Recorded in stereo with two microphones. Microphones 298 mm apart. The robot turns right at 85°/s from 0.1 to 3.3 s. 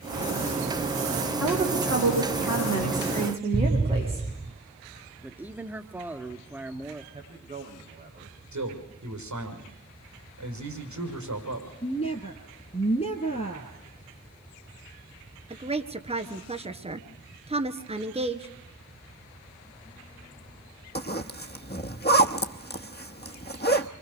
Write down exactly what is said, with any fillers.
How about the troubles that Catamount experienced when near the place? But even her father required more effective going, however. Still, he was silent. And Zizi drew herself up. Never, never! A great surprise and pleasure, sir. Thomas, I'm engaged.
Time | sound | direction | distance
1.4 | a woman speaking | straight behind | 8 m
3.5 | an explosion | 10° right (ahead or behind) | 0.7 m
5.2 | a man speaking | 5° right (ahead or behind) | 1.3 m
7.1 | a man speaking | 25° right (ahead or behind) | 7.5 m
8.5 | a man speaking | 70° right (ahead or behind) | 5 m
11.8 | a woman speaking | 25° left (ahead or behind) | 2.5 m
15.5 | a woman speaking | 20° right (ahead or behind) | 1.5 m
20.9 | a zipper | 35° left (ahead or behind) | 1.0 m